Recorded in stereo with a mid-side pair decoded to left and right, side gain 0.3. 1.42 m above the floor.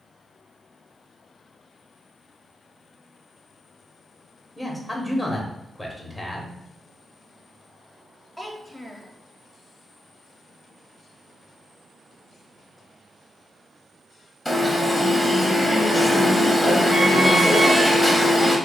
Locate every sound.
4.6 s a man speaking: 25° left, 1.1 m
8.4 s a child speaking: 5° left, 0.8 m
14.4 s an alarm: 10° left, 0.9 m